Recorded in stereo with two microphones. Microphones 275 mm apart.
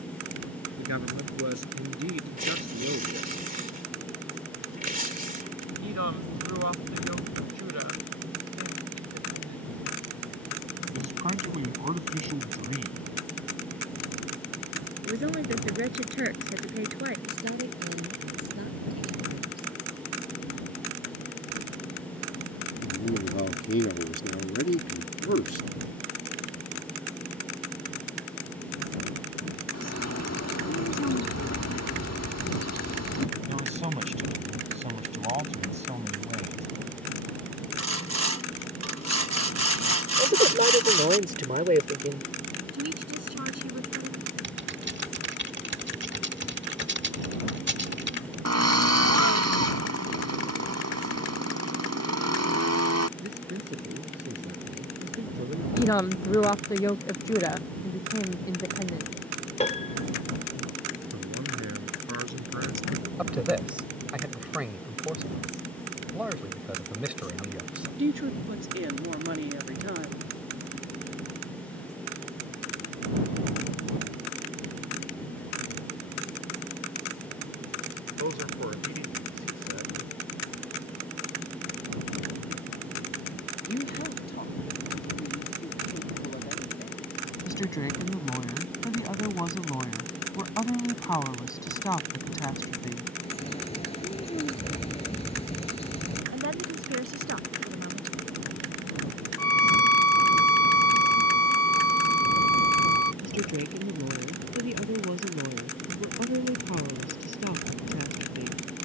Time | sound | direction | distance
0.8 | a man speaking | 80° right | ?
2.4 | tearing paper | 30° right (ahead or behind) | ?
5.8 | a woman speaking | 85° right | ?
10.9 | a man speaking | 25° right (ahead or behind) | ?
15.1 | a woman speaking | 45° right (ahead or behind) | ?
17.3 | a woman speaking | 60° right (ahead or behind) | ?
22.8 | a man speaking | 55° left (ahead or behind) | ?
29.7 | a bird | 70° left (ahead or behind) | ?
33.5 | a man speaking | 25° right (ahead or behind) | ?
37.8 | sawing | 75° right (ahead or behind) | ?
40.2 | a man speaking | 30° right (ahead or behind) | ?
42.7 | a woman speaking | 70° right (ahead or behind) | ?
44.4 | typing on a keyboard | 45° right (ahead or behind) | ?
48.5 | a drill | 75° right (ahead or behind) | ?
53.2 | a man speaking | 40° right (ahead or behind) | ?
55.7 | a woman speaking | 15° left (ahead or behind) | ?
59.6 | a piano | 25° left (ahead or behind) | ?
61.1 | a man speaking | 75° right (ahead or behind) | ?
63.2 | a man speaking | 5° right (ahead or behind) | ?
68.0 | a woman speaking | 50° right (ahead or behind) | ?
78.2 | a man speaking | 70° right (ahead or behind) | ?
83.6 | a woman speaking | 35° left (ahead or behind) | ?
87.5 | a woman speaking | 10° left (ahead or behind) | ?
93.2 | a bird | 20° left (ahead or behind) | ?
96.3 | a woman speaking | 55° right (ahead or behind) | ?
99.4 | a violin | 10° left (ahead or behind) | ?
103.2 | a woman speaking | 70° right (ahead or behind) | ?